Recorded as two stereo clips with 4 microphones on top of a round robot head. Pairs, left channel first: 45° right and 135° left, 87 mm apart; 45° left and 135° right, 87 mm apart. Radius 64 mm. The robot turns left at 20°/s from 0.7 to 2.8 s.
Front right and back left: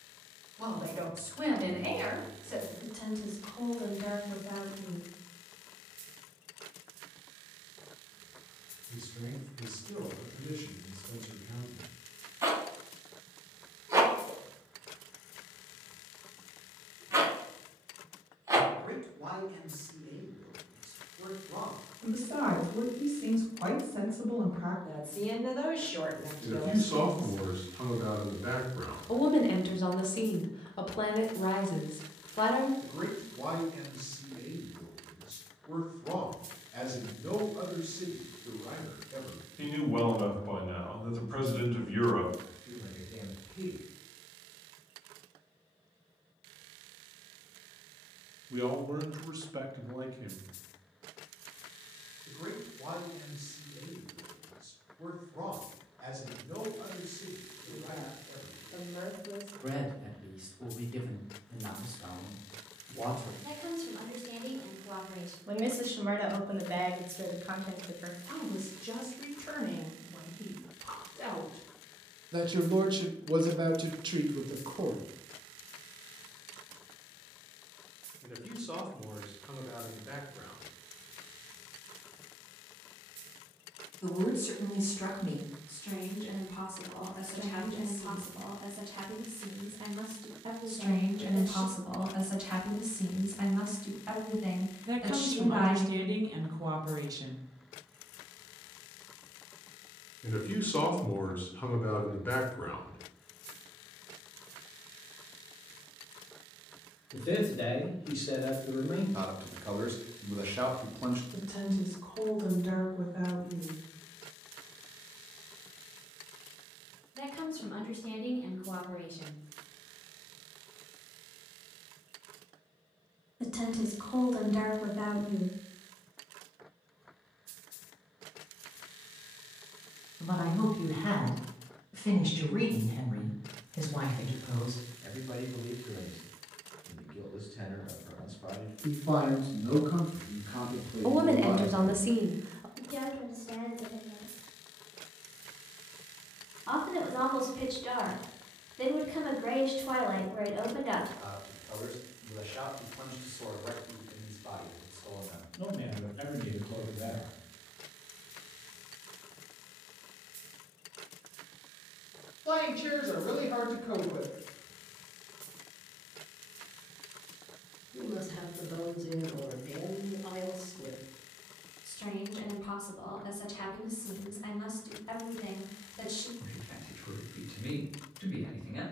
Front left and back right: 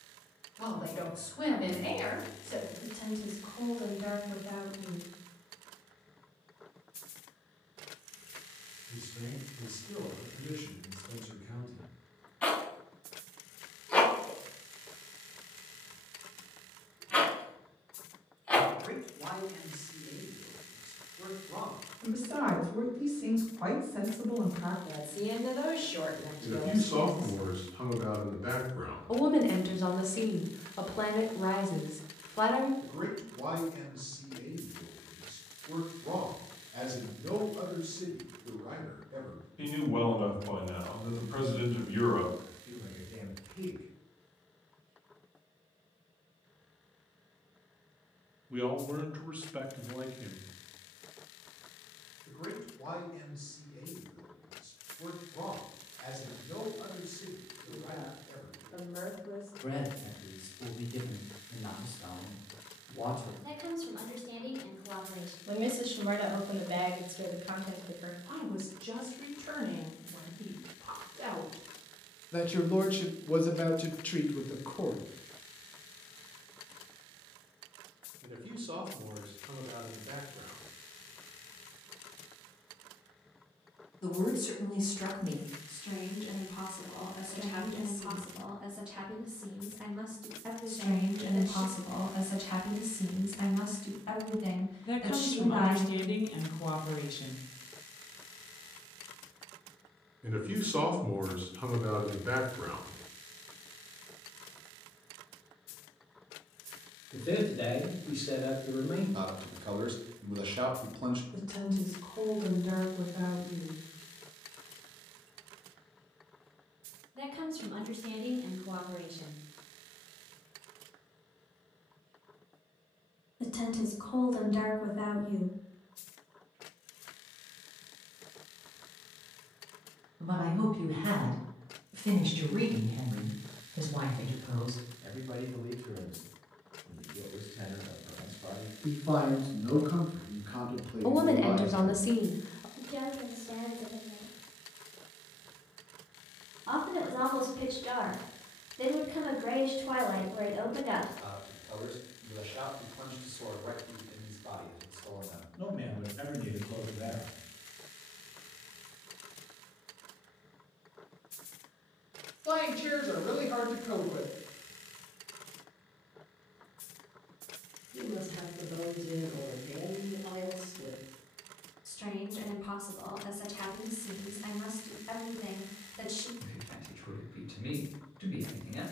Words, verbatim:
Well, they don't swim in air, so the tent is cold and dark without you. His strength is still a tradition in Spencer County. Great Y M C A buildings work wrong. And besides, Woodby seems quite sensible and practical. That's the end of those short-lived and a few sophomores hung about in the background. A woman enters on the scene. A planet rises. Flattering. Great Y M C A buildings work wrong, as in no other city the writer ever. He knew well enough by now that the president of Europe feel like a damn pig. We all learn to respect and like him. The great Y M C A buildings work wrong, as in no other city the writer ever. The mirthless bread methods will be given and not stone. Water. That comes from understanding and cooperation. When Missus Shimerda opened the bag and stirred the contents with her, I was just returning when he popped out. That your lordship was about to treat with the court. And a few sophomores hung about in the background. The word certainly struck me. Strange and impossible, as such happiness impossible, as such happiness seems, I must do everything. Strange and impossible, as such happiness seems, I must do everything. That comes from understanding and cooperation. And a few sophomores hung about in the background. The fifth day, he set up the remaining of the colors, and with a shout he plunged. The tent is cold and dark without you. That comes from understanding and cooperation. The tent is cold and dark without you. But I hope you had finished your reading, Henry, his wife interposed. Everybody believed her in the guiltless tenor of her body. He finds no comfort in contemplating. A woman enters on the scene. The judge stands at his Often it was almost pitch dark. Then would come a grayish twilight where it opened up. Uh, colors, with a shout, he plunged the sword directly in his body and stole him out. No man would ever need to close that. Flying chairs are really hard to cope with. You must have the bones in or again I'll slip. Strange and impossible, as such happiness seems, I must do everything that she... The advantage would be to me to be anything else.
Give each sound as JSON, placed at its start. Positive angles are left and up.
{"t": 0.6, "sound": "a woman speaking", "azimuth_deg": 85, "distance_m": 1.7}
{"t": 2.8, "sound": "a woman speaking", "azimuth_deg": 40, "distance_m": 1.9}
{"t": 8.9, "sound": "a man speaking", "azimuth_deg": 115, "distance_m": 1.2}
{"t": 12.4, "sound": "a zipper", "azimuth_deg": 110, "distance_m": 0.6}
{"t": 18.7, "sound": "a man speaking", "azimuth_deg": 145, "distance_m": 1.1}
{"t": 22.0, "sound": "a woman speaking", "azimuth_deg": 165, "distance_m": 1.8}
{"t": 24.8, "sound": "a woman speaking", "azimuth_deg": 30, "distance_m": 1.5}
{"t": 26.4, "sound": "a man speaking", "azimuth_deg": 180, "distance_m": 1.2}
{"t": 29.1, "sound": "a woman speaking", "azimuth_deg": -15, "distance_m": 0.7}
{"t": 32.8, "sound": "a man speaking", "azimuth_deg": -145, "distance_m": 0.9}
{"t": 39.6, "sound": "a man speaking", "azimuth_deg": 35, "distance_m": 1.9}
{"t": 42.4, "sound": "a man speaking", "azimuth_deg": -170, "distance_m": 1.3}
{"t": 48.5, "sound": "a man speaking", "azimuth_deg": 155, "distance_m": 0.5}
{"t": 52.3, "sound": "a man speaking", "azimuth_deg": 80, "distance_m": 1.1}
{"t": 57.7, "sound": "a woman speaking", "azimuth_deg": -10, "distance_m": 1.7}
{"t": 59.6, "sound": "a man speaking", "azimuth_deg": 55, "distance_m": 1.2}
{"t": 63.4, "sound": "a woman speaking", "azimuth_deg": 180, "distance_m": 1.2}
{"t": 65.5, "sound": "a woman speaking", "azimuth_deg": -160, "distance_m": 0.6}
{"t": 68.2, "sound": "a woman speaking", "azimuth_deg": -145, "distance_m": 0.8}
{"t": 72.3, "sound": "a man speaking", "azimuth_deg": 115, "distance_m": 0.6}
{"t": 78.2, "sound": "a man speaking", "azimuth_deg": -145, "distance_m": 0.7}
{"t": 84.0, "sound": "a woman speaking", "azimuth_deg": 15, "distance_m": 1.2}
{"t": 85.7, "sound": "a woman speaking", "azimuth_deg": 20, "distance_m": 1.6}
{"t": 87.2, "sound": "a woman speaking", "azimuth_deg": 150, "distance_m": 0.7}
{"t": 90.7, "sound": "a woman speaking", "azimuth_deg": 50, "distance_m": 1.5}
{"t": 94.8, "sound": "a woman speaking", "azimuth_deg": 85, "distance_m": 0.6}
{"t": 100.2, "sound": "a man speaking", "azimuth_deg": -85, "distance_m": 0.7}
{"t": 107.1, "sound": "a man speaking", "azimuth_deg": 0, "distance_m": 1.4}
{"t": 109.1, "sound": "a man speaking", "azimuth_deg": -160, "distance_m": 0.5}
{"t": 111.3, "sound": "a woman speaking", "azimuth_deg": -175, "distance_m": 1.1}
{"t": 117.2, "sound": "a woman speaking", "azimuth_deg": -120, "distance_m": 0.7}
{"t": 123.4, "sound": "a woman speaking", "azimuth_deg": 50, "distance_m": 1.1}
{"t": 130.2, "sound": "a woman speaking", "azimuth_deg": -125, "distance_m": 0.7}
{"t": 135.0, "sound": "a man speaking", "azimuth_deg": -125, "distance_m": 0.9}
{"t": 138.8, "sound": "a man speaking", "azimuth_deg": 155, "distance_m": 1.8}
{"t": 141.0, "sound": "a woman speaking", "azimuth_deg": 80, "distance_m": 0.6}
{"t": 142.8, "sound": "a woman speaking", "azimuth_deg": -170, "distance_m": 1.4}
{"t": 146.7, "sound": "a woman speaking", "azimuth_deg": -135, "distance_m": 1.0}
{"t": 151.2, "sound": "a man speaking", "azimuth_deg": -165, "distance_m": 1.0}
{"t": 155.6, "sound": "a man speaking", "azimuth_deg": -15, "distance_m": 1.3}
{"t": 162.4, "sound": "a woman speaking", "azimuth_deg": -5, "distance_m": 1.4}
{"t": 167.9, "sound": "a woman speaking", "azimuth_deg": -135, "distance_m": 1.0}
{"t": 171.8, "sound": "a woman speaking", "azimuth_deg": -5, "distance_m": 1.2}
{"t": 176.4, "sound": "a man speaking", "azimuth_deg": 40, "distance_m": 1.6}